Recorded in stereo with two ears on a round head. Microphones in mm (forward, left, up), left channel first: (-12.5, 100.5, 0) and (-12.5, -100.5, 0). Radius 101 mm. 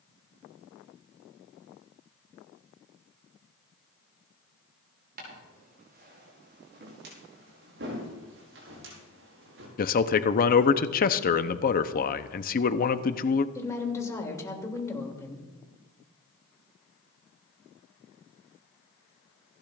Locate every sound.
5.2 s footsteps: 45° right (ahead or behind), 6.5 m; by 9.7 s 65° right (ahead or behind), 6.5 m
9.8 s a man speaking: 40° left (ahead or behind), 0.7 m
13.6 s a woman speaking: 15° left (ahead or behind), 2.5 m